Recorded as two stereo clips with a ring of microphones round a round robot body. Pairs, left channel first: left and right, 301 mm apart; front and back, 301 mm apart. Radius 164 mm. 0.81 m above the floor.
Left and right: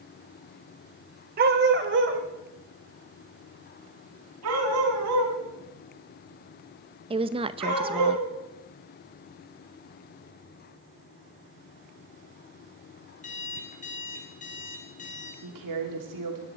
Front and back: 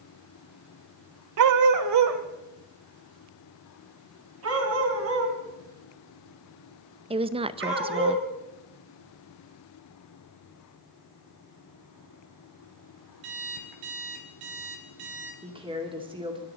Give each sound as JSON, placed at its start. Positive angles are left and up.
{"t": 1.4, "sound": "a dog barking", "azimuth_deg": -155, "distance_m": 1.3}
{"t": 7.1, "sound": "a woman speaking", "azimuth_deg": -135, "distance_m": 0.6}
{"t": 13.2, "sound": "an alarm clock", "azimuth_deg": 160, "distance_m": 3.0}
{"t": 15.4, "sound": "a woman speaking", "azimuth_deg": -105, "distance_m": 2.5}